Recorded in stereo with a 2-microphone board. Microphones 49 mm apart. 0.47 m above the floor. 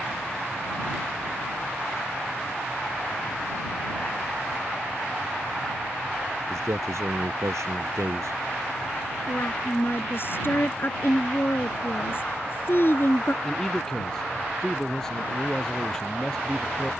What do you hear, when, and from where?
6.5 s a man speaking: 85° right
9.3 s a woman speaking: 50° left (ahead or behind)
13.4 s a man speaking: 10° left (ahead or behind)